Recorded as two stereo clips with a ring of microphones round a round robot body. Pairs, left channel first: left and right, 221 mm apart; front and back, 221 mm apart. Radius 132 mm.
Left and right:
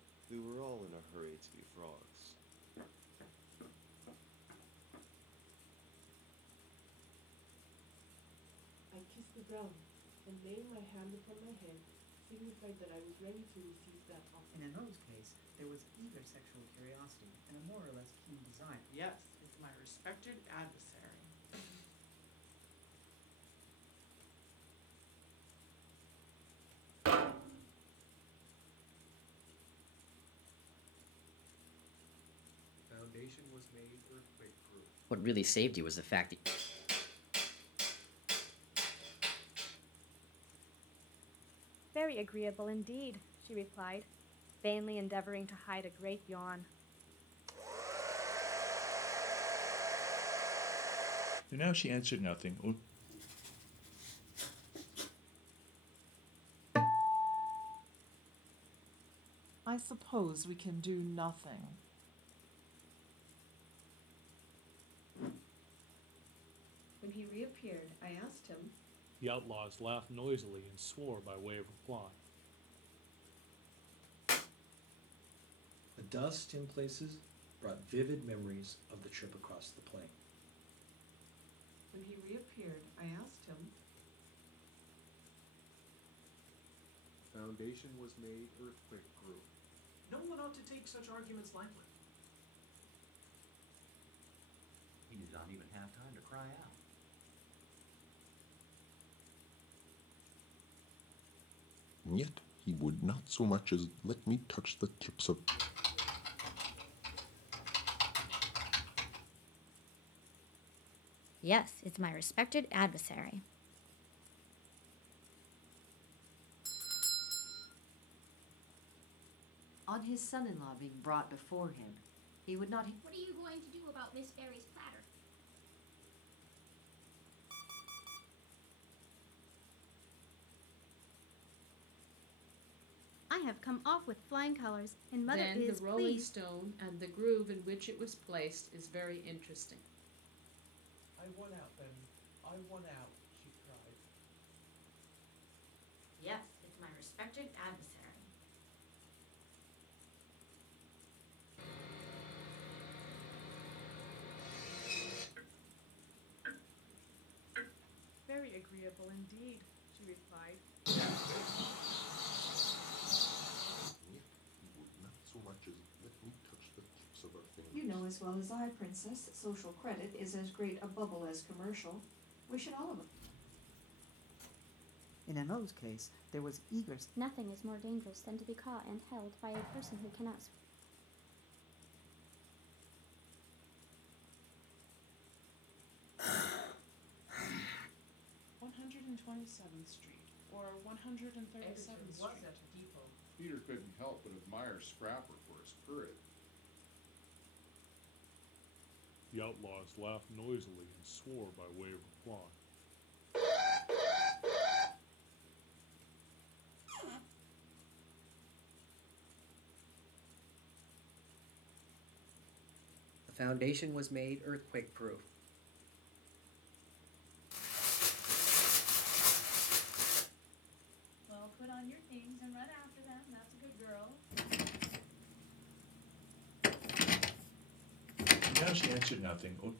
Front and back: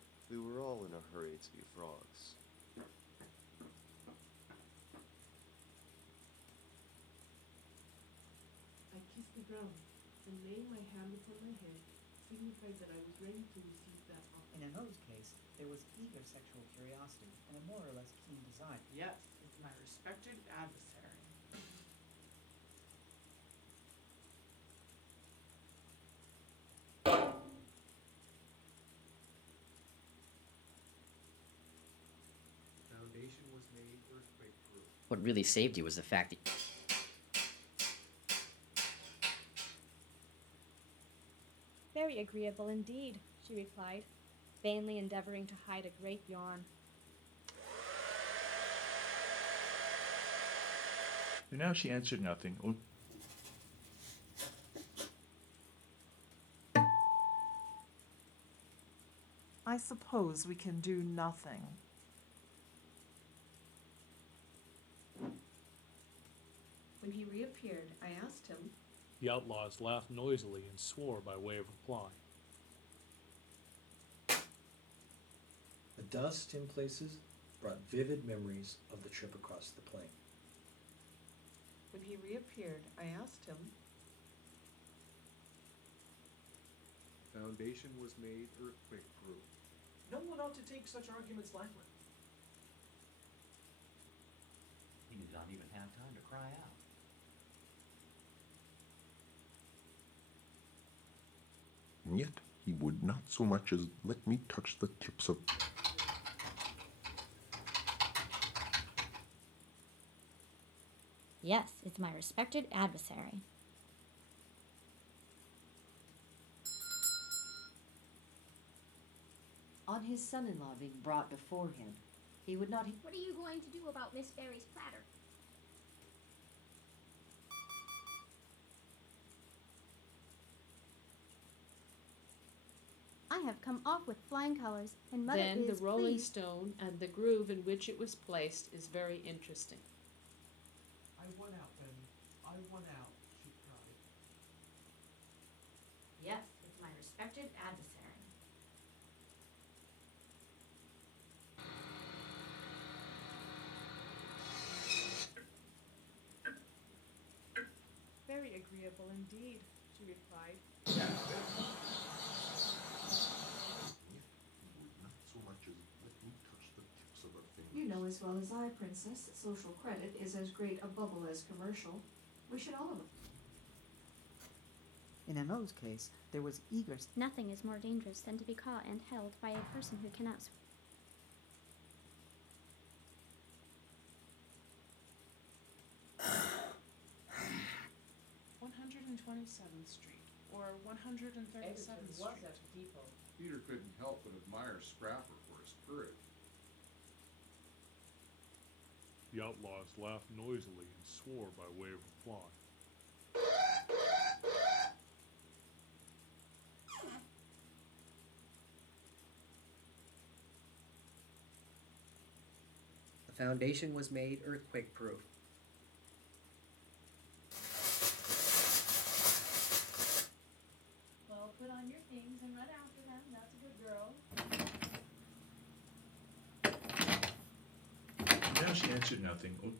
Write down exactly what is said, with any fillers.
We were all in a hurry to be frogs. I kissed the ground, and laying my hand upon my head signified that I was ready to receive that offer. In Ano's case, there was eager sexual curiosity and a more or less keen desire. Yes, with my respected adversary. Foundation was made earthquake proof. What really saved you was the fact that Very agreeable indeed, she replied, vainly endeavoring to hide a great yawn. And now she answered nothing. Oh. I suppose we can do nothing. When he reappeared, I asked him. The outlaws laughed noisily and swore by way of reply. The dust in places brought vivid memories of the trip across the plain. When he reappeared, I asked him. Foundation was made earthquake proof. No one ought to take such arguments lightly. He did not even have time to cry out. And yet he would not so much as let me touch the tips of... Yes, it's my respected adversary. On his son-in-law being brought before him, he would not... What are you going to do about Miss Fairy's platter? I have come off with flying colors, and Mother then is Then the rolling pleased. Stone and the groove in which it was placed is very interesting. I won out, then. I won out, she cried. Yes, it's my respected adversary. Very agreeable indeed, she replied. So much as let me touch the tips of her fingers. You know as well as I, Princess, that social credit is as great a bubble as commercial. We should all of them. In Ano's case, there was eager... Nothing is more dangerous than to be caught and held by a person who cannot... one hundred twenty-seventh Street, or one hundred thirty-seventh Street. Was at a depot. Peter couldn't help but admire Scrapper for his courage. The outlaws laughed noisily and swore by way of reply. The foundation was made earthquake-proof. Well, put on your things and run after them. That's a good girl. Now she answered nothing. Oh.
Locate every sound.
0.3 s a man speaking: 55° right, 0.8 m
2.8 s footsteps: 140° left, 2.5 m; by 5.1 s 125° left, 5.5 m
8.9 s a woman speaking: 145° right, 3.5 m
14.5 s a man speaking: 125° right, 2 m
18.9 s a woman speaking: 130° left, 1.9 m
21.5 s a snare drum: 130° left, 2.5 m
27.1 s knocking: 115° right, 1.0 m
32.8 s a man speaking: 135° left, 2.5 m
35.1 s a man speaking: 50° left, 0.6 m
36.5 s hammering: 175° right, 3.5 m
42.0 s a woman speaking: 165° left, 0.6 m
47.5 s a hair dryer: 165° right, 0.6 m
51.5 s a man speaking: 100° left, 0.7 m
52.8 s writing: 145° left, 5 m
56.8 s a guitar: 5° right, 0.5 m
59.7 s a woman speaking: 60° right, 0.7 m
65.2 s a whoosh: 95° left, 0.8 m
67.0 s a woman speaking: 35° left, 1.8 m
69.2 s a man speaking: 50° right, 0.7 m
74.3 s a clap: 115° left, 3 m
76.0 s a man speaking: 135° right, 1.4 m
81.9 s a woman speaking: 90° right, 1.6 m
87.2 s a man speaking: 30° left, 1.1 m
90.0 s a man speaking: 90° left, 4 m
95.1 s a man speaking: 130° right, 2.5 m
102.0 s a man speaking: 70° left, 0.5 m
105.5 s typing on a keyboard: 130° left, 5.5 m
111.4 s a woman speaking: 125° left, 0.5 m
116.7 s a doorbell: straight behind, 2.0 m
119.9 s a woman speaking: 65° left, 1.2 m
123.0 s a woman speaking: 80° right, 1.4 m
127.5 s an alarm clock: 160° right, 1.8 m
133.3 s a woman speaking: 70° left, 0.6 m
135.3 s a woman speaking: 55° right, 1.3 m
141.2 s a woman speaking: 145° left, 5.5 m
146.2 s a woman speaking: 125° left, 3.5 m
151.6 s sawing: 30° left, 1.2 m
155.4 s ticking: 130° right, 1.4 m
158.3 s a woman speaking: 60° left, 1.2 m
160.9 s a bird: 85° left, 1.6 m
164.0 s a man speaking: 160° left, 2 m
167.7 s a woman speaking: 165° left, 3 m
173.1 s keys jangling: 140° left, 5.5 m
175.3 s a man speaking: 40° left, 0.8 m
177.2 s a woman speaking: 20° right, 0.8 m
179.5 s an explosion: 165° right, 3.5 m
186.2 s a gasp: 50° left, 0.6 m
188.6 s a woman speaking: 35° left, 1.7 m
191.6 s a woman speaking: 105° left, 4 m
193.4 s a man speaking: 145° left, 2 m
199.3 s a man speaking: 100° left, 0.6 m
203.3 s an alarm: 175° right, 4 m
206.9 s a cupboard door: 155° right, 2.5 m
213.3 s a man speaking: 135° right, 1.1 m
217.5 s tearing paper: 75° left, 2.0 m
221.3 s a woman speaking: 125° left, 5.5 m
224.3 s a rattle: 100° left, 0.7 m
228.5 s a man speaking: 155° right, 2.5 m